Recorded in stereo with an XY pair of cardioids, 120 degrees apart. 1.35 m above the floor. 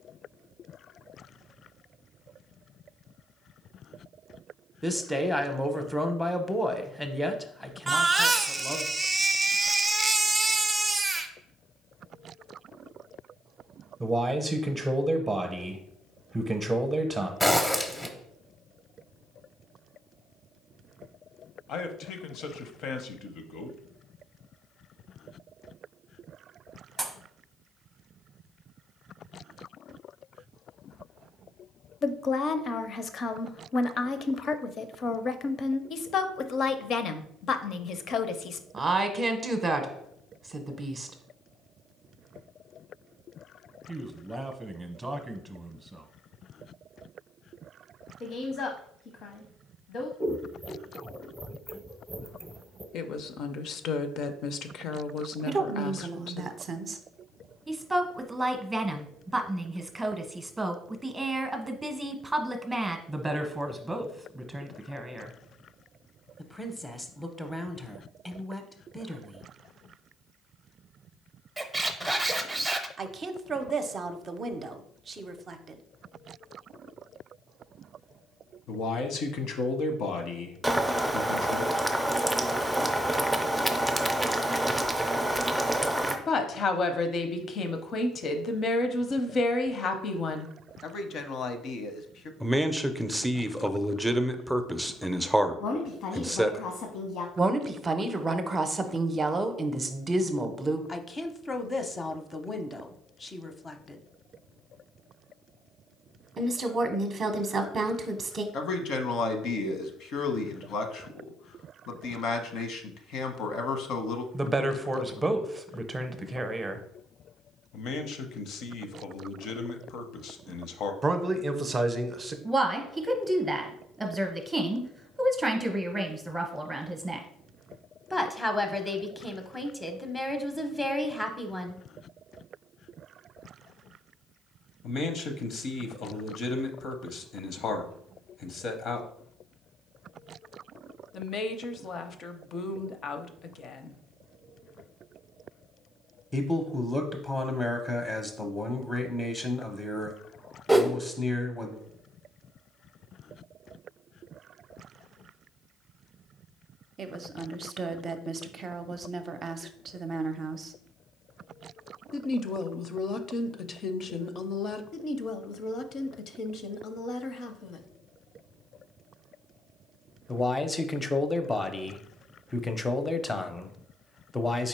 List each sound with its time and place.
4.8 s a man speaking: 5° left, 0.6 m
7.9 s a baby crying: 15° right, 0.5 m
14.0 s a man speaking: 20° right, 0.7 m
17.4 s a zipper: 5° left, 0.6 m
21.7 s a man speaking: 65° left, 0.7 m
27.0 s a pop: 15° right, 0.8 m
32.0 s a woman speaking: 45° left, 0.5 m
35.9 s a woman speaking: 55° left, 0.6 m
38.7 s a woman speaking: 30° right, 0.7 m
43.9 s a man speaking: 15° right, 0.8 m
48.2 s a woman speaking: 65° left, 0.8 m
50.2 s scissors: 10° right, 0.7 m
52.9 s a woman speaking: 65° left, 0.5 m
55.5 s a woman speaking: 40° right, 0.6 m
57.7 s a woman speaking: 15° right, 0.8 m
63.1 s a woman speaking: 15° right, 0.8 m
66.4 s a woman speaking: 5° left, 0.6 m
71.6 s a squeak: 10° right, 0.6 m
73.0 s a woman speaking: 40° right, 0.5 m
78.7 s a man speaking: 65° left, 0.8 m
80.6 s boiling: 5° right, 0.5 m
86.3 s a woman speaking: 45° left, 0.6 m
90.8 s a man speaking: 55° left, 0.7 m
92.4 s a man speaking: 5° right, 0.5 m
95.6 s a woman speaking: 70° left, 0.8 m
97.4 s a woman speaking: 25° right, 0.6 m
100.9 s a woman speaking: 25° left, 0.6 m
106.4 s a woman speaking: 30° right, 0.7 m
108.5 s a man speaking: 70° left, 0.8 m
114.3 s a woman speaking: 20° right, 0.6 m
117.7 s a man speaking: 70° left, 0.7 m
121.0 s a man speaking: 30° right, 0.7 m
122.5 s a woman speaking: 20° right, 0.8 m
128.1 s a woman speaking: 5° left, 0.6 m
134.8 s a man speaking: 55° left, 0.6 m
141.1 s a woman speaking: 45° left, 0.6 m
146.3 s a man speaking: 10° left, 0.6 m
150.7 s a whoosh: straight ahead, 0.6 m
157.0 s a woman speaking: 40° right, 0.5 m
162.1 s a woman speaking: 45° left, 0.5 m
164.9 s a woman speaking: 60° left, 0.6 m
170.3 s a man speaking: 15° left, 0.6 m